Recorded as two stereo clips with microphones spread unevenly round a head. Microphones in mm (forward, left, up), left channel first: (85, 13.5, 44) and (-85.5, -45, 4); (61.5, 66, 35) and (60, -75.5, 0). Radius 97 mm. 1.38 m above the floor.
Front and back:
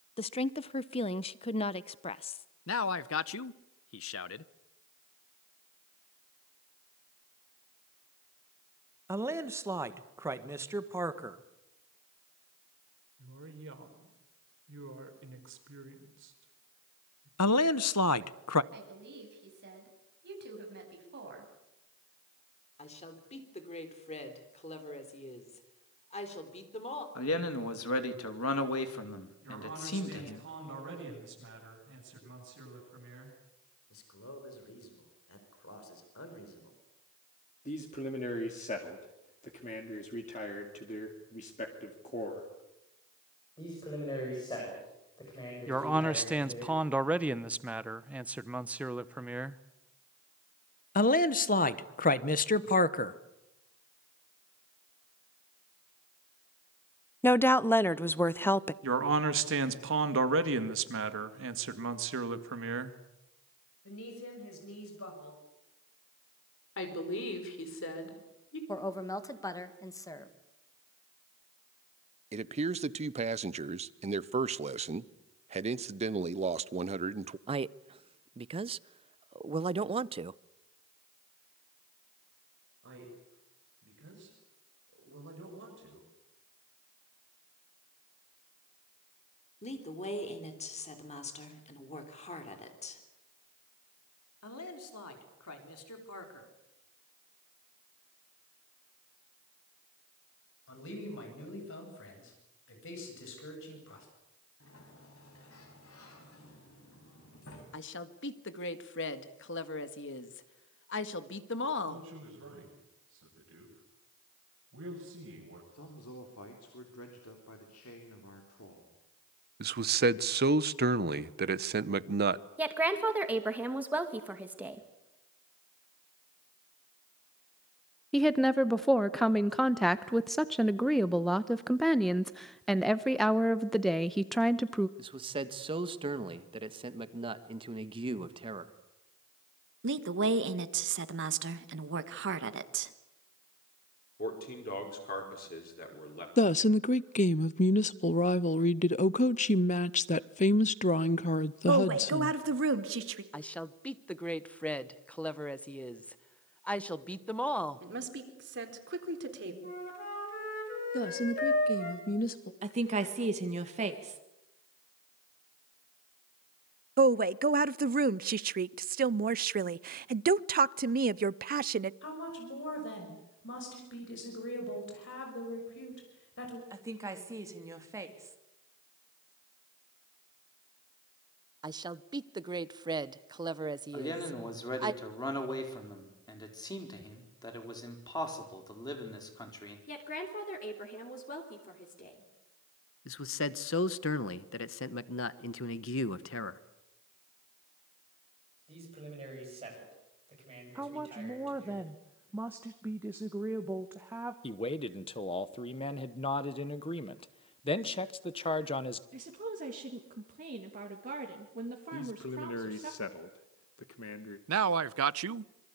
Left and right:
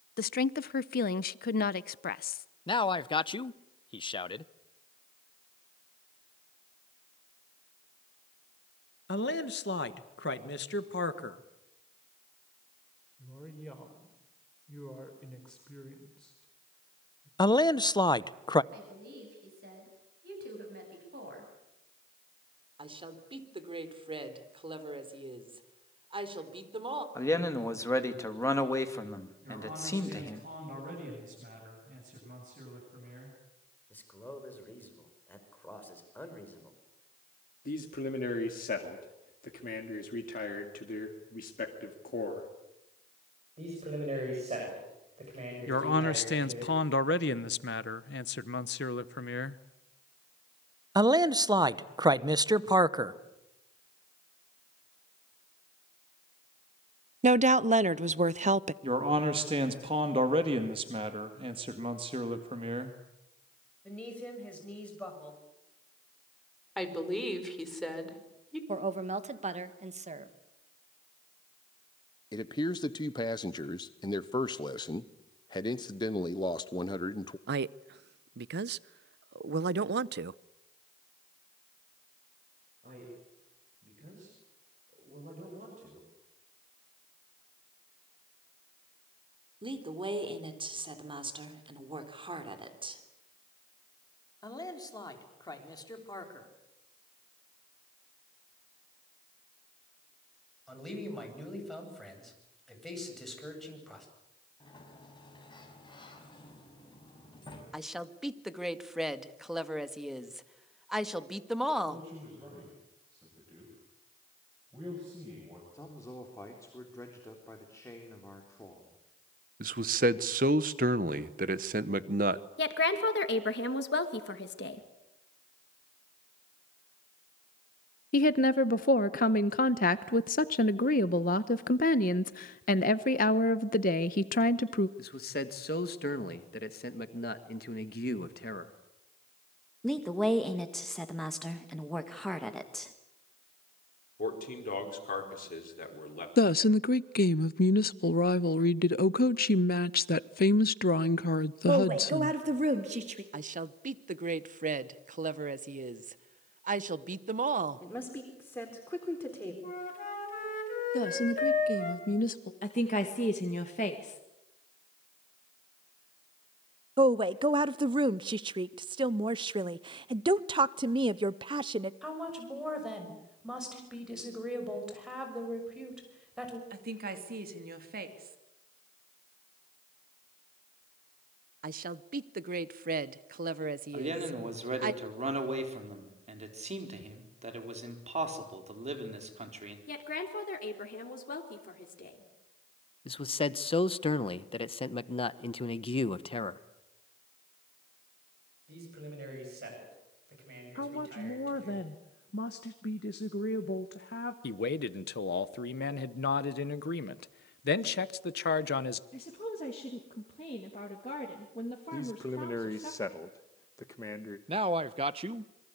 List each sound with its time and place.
0.2 s a woman speaking: 80° left, 0.7 m
2.7 s a man speaking: 35° left, 0.7 m
9.1 s a man speaking: 120° left, 1.3 m
13.2 s a woman speaking: 175° left, 4.5 m
17.4 s a man speaking: 30° left, 0.7 m
18.7 s a woman speaking: 130° right, 7.5 m
22.8 s a woman speaking: 35° right, 3.5 m
27.1 s a man speaking: 20° left, 3 m
29.4 s a man speaking: 140° right, 10 m
33.9 s a man speaking: 15° left, 4.5 m
37.6 s a man speaking: 70° left, 2.5 m
43.6 s a man speaking: 50° right, 7 m
45.7 s a man speaking: 115° left, 0.8 m
51.0 s a man speaking: 30° right, 0.9 m
57.2 s a woman speaking: 65° right, 0.7 m
58.8 s a man speaking: 155° right, 2.0 m
63.9 s a woman speaking: 10° left, 6 m
66.8 s a woman speaking: straight ahead, 5.5 m
68.7 s a woman speaking: 55° right, 2.0 m
72.3 s a man speaking: 160° left, 0.8 m
77.5 s a man speaking: 100° right, 0.6 m
82.8 s a man speaking: 140° right, 7.5 m
89.6 s a woman speaking: 35° right, 3.5 m
94.4 s a man speaking: 25° left, 4.5 m
100.7 s a man speaking: straight ahead, 9.5 m
104.6 s a sliding door: 35° left, 6.5 m
107.7 s a woman speaking: straight ahead, 1.8 m
111.9 s a man speaking: 165° right, 7 m
115.7 s a man speaking: 20° left, 3.5 m
119.6 s a man speaking: 130° right, 0.9 m
122.6 s a woman speaking: 120° left, 2.5 m
128.1 s a woman speaking: 100° left, 0.7 m
135.0 s a man speaking: 135° left, 1.5 m
139.8 s a woman speaking: straight behind, 1.7 m
144.2 s a man speaking: 65° left, 5.5 m
146.4 s a woman speaking: 75° left, 0.6 m
151.7 s a woman speaking: 145° right, 2 m
153.3 s a woman speaking: 65° right, 1.2 m
157.8 s a woman speaking: 170° left, 4 m
159.6 s a flute: 65° left, 5 m
160.9 s a woman speaking: 65° left, 2 m
162.6 s a woman speaking: 145° left, 1.9 m
167.0 s a woman speaking: 140° right, 0.6 m
172.0 s a woman speaking: 5° right, 6 m
176.7 s a woman speaking: 90° right, 3 m
181.6 s a woman speaking: 100° right, 1.0 m
183.9 s a man speaking: 50° right, 4.5 m
189.9 s a woman speaking: 70° left, 3 m
193.1 s a man speaking: 40° left, 0.9 m
198.7 s a man speaking: 105° right, 10 m
200.8 s a woman speaking: 115° left, 1.1 m
204.4 s a man speaking: 85° left, 0.9 m
209.1 s a woman speaking: 155° left, 2 m
211.9 s a man speaking: 25° left, 1.2 m
214.5 s a man speaking: 160° right, 0.6 m